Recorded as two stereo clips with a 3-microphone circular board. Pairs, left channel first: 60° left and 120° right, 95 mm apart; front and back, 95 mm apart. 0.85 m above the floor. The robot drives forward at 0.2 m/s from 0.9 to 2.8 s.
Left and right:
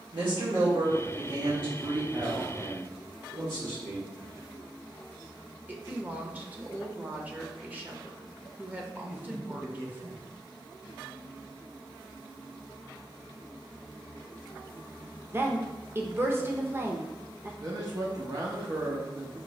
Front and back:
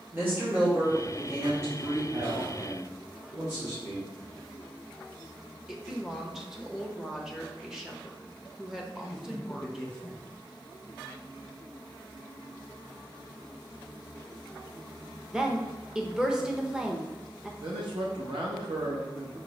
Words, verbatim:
Mister Milberg began to breathe out. What's this mean? It belonged to old Roger, a shepherd, who had often worked with him. Then it burst into flame. Then they swept around the curve and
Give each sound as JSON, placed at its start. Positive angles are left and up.
{"t": 0.1, "sound": "a woman speaking", "azimuth_deg": -115, "distance_m": 1.5}
{"t": 2.1, "sound": "a man speaking", "azimuth_deg": -120, "distance_m": 1.6}
{"t": 5.7, "sound": "a woman speaking", "azimuth_deg": -105, "distance_m": 0.7}
{"t": 8.9, "sound": "a man speaking", "azimuth_deg": -75, "distance_m": 1.1}
{"t": 15.3, "sound": "a woman speaking", "azimuth_deg": -110, "distance_m": 0.6}
{"t": 17.6, "sound": "a man speaking", "azimuth_deg": -165, "distance_m": 0.8}